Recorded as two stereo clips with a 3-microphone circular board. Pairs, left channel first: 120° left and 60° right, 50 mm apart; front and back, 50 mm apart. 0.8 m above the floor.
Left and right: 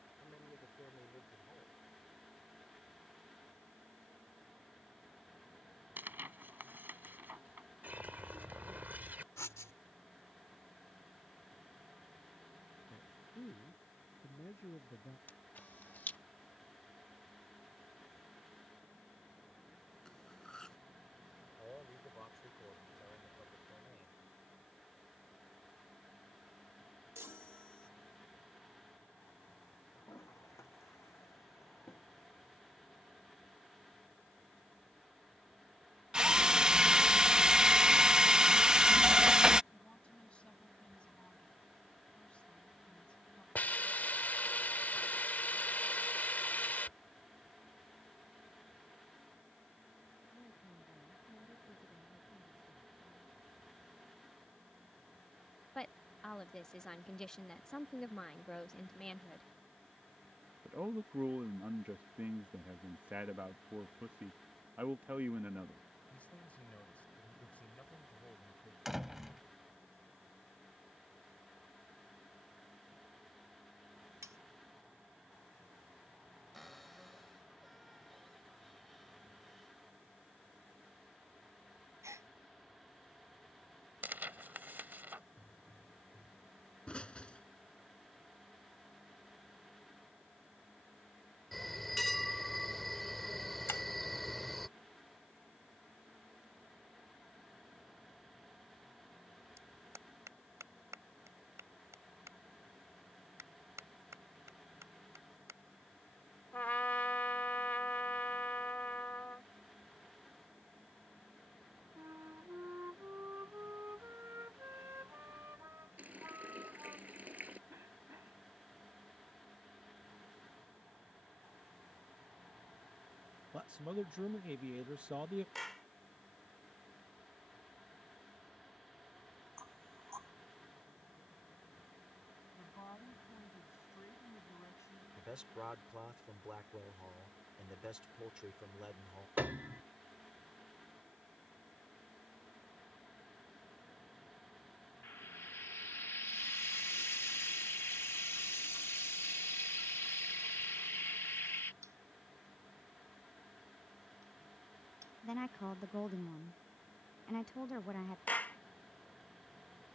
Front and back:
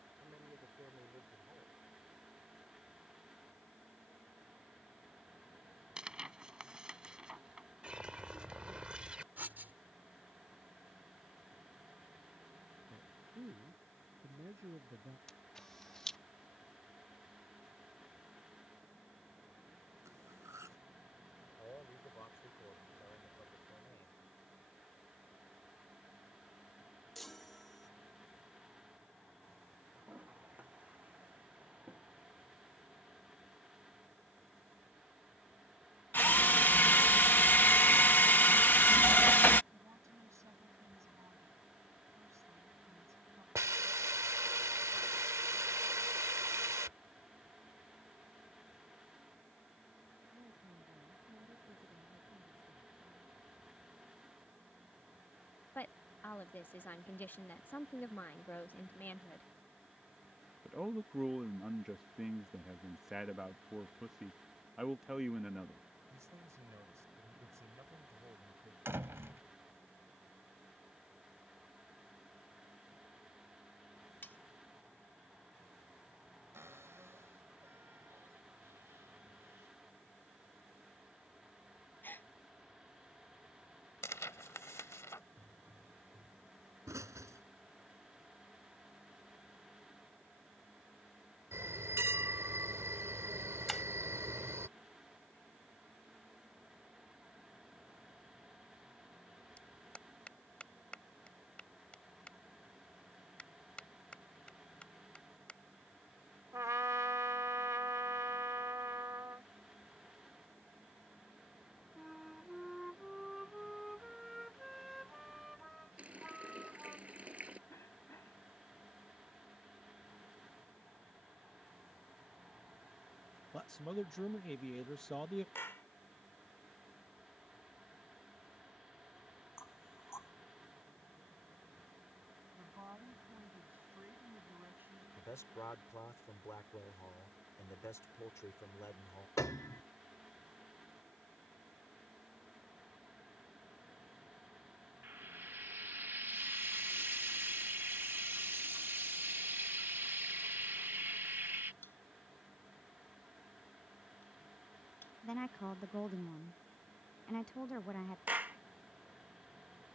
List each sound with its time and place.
0.2 s a man speaking: 160° left
6.0 s tearing paper: 105° right
7.8 s a whoosh: 110° right
9.4 s writing: 130° left
12.9 s a man speaking: 155° left
15.3 s a camera shutter: 80° left
20.1 s cutlery clinking: 160° right
21.6 s a man speaking: 35° left
27.1 s a chime: 85° right
29.9 s a toilet flushing: 120° left
36.1 s a drill: 5° left
39.7 s a woman speaking: 170° right
43.5 s a hiss: 175° left
50.3 s a woman speaking: 155° right
55.8 s a woman speaking: 45° left
60.6 s a man speaking: 100° right
66.1 s a man speaking: straight behind
68.8 s a door slam: 140° right
74.2 s cutlery clinking: 50° right
76.5 s a cupboard door: 150° right
82.0 s a gasp: 50° right
84.0 s tearing paper: 10° right
85.4 s a pop: 170° right
91.5 s a bell: 150° right
93.7 s breaking glass: 90° left
99.6 s a clap: 65° right
106.5 s a trumpet: 175° left
112.0 s a flute: 90° right
116.0 s a running tap: 115° right
117.7 s a cough: 25° right
123.5 s a man speaking: 65° right
125.5 s a clap: 35° left
129.6 s knocking: 30° right
132.5 s a woman speaking: 135° left
135.2 s a man speaking: 15° left
139.4 s a piano: 5° right
145.0 s frying: 145° left
151.8 s a pop: 45° right
155.2 s a woman speaking: 55° left
158.3 s a clap: 155° left